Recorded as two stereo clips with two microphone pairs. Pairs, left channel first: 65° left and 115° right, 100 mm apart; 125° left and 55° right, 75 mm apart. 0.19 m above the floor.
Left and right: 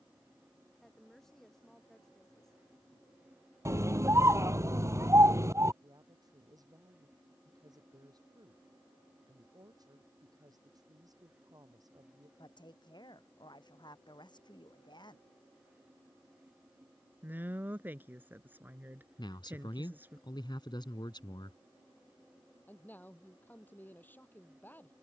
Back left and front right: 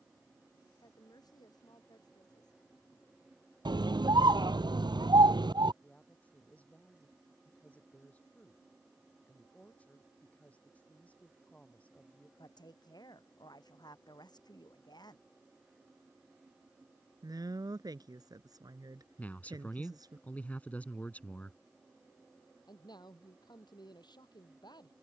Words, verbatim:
at the mercy of small vegetable systems. The apple tree is valued because it bears fruit, and the orchard because the trees give promise of year. But take care, or I shall have to rescue you again. No, thank you, said the swineherd. Now, Sophronia, only half a dozen words more. And now you've come to me in a shocking bad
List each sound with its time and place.
0.8 s a woman speaking: 150° left
3.6 s a scream: 55° right
5.8 s a woman speaking: 165° right
12.4 s a woman speaking: 105° left
17.2 s a woman speaking: 50° right
19.2 s a man speaking: 60° left
22.7 s a man speaking: 135° left